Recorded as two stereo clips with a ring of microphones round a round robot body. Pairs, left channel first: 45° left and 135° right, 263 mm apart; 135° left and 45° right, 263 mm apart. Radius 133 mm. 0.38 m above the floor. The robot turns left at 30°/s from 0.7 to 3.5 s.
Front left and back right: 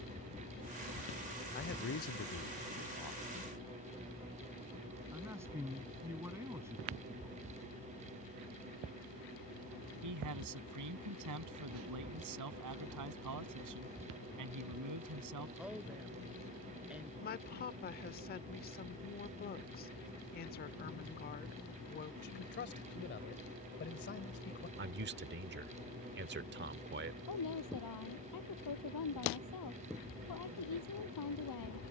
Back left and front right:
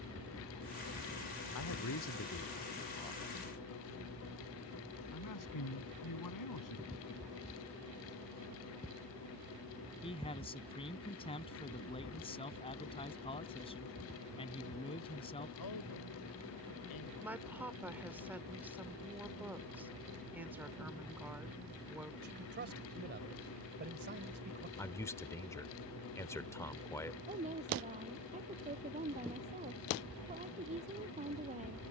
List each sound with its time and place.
1.6 s a man speaking: 105° left; by 3.1 s 55° left
5.1 s a man speaking: 145° left
10.0 s a man speaking: 155° right
15.6 s a woman speaking: 140° left
17.2 s a woman speaking: 35° left
22.2 s a man speaking: straight ahead
24.8 s a man speaking: 150° right
27.3 s a woman speaking: 20° left